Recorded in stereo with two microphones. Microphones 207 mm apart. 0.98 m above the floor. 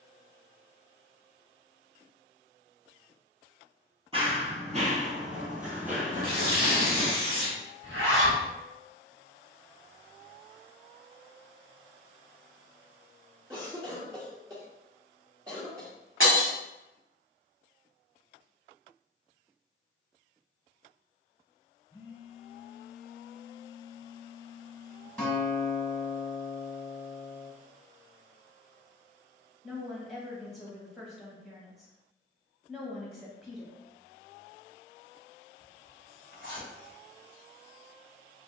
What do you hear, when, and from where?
4.1 s running footsteps: 25° right (ahead or behind), 1.1 m; by 7.1 s 35° right (ahead or behind), 1.7 m
6.2 s tearing paper: 45° right (ahead or behind), 1.5 m
7.8 s a zipper: 70° right (ahead or behind), 1.1 m
13.5 s a cough: 20° right (ahead or behind), 0.7 m
16.2 s breaking glass: 75° right (ahead or behind), 1.6 m
21.9 s a phone buzzing: 20° left (ahead or behind), 0.8 m
25.2 s a guitar: 5° left (ahead or behind), 1.3 m
29.6 s a woman speaking: centre (ahead or behind), 1.2 m
35.6 s a zipper: 60° right (ahead or behind), 1.6 m